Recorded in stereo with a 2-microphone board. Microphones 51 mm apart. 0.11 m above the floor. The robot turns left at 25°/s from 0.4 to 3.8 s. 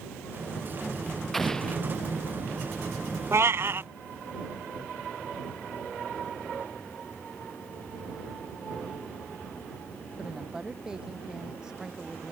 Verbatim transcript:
Put in a buttered baking pan, sprinkle with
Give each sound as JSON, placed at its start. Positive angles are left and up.
{"t": 1.3, "sound": "an explosion", "side_deg": 5}
{"t": 3.3, "sound": "a cat meowing", "side_deg": -60}
{"t": 10.2, "sound": "a woman speaking", "side_deg": -10}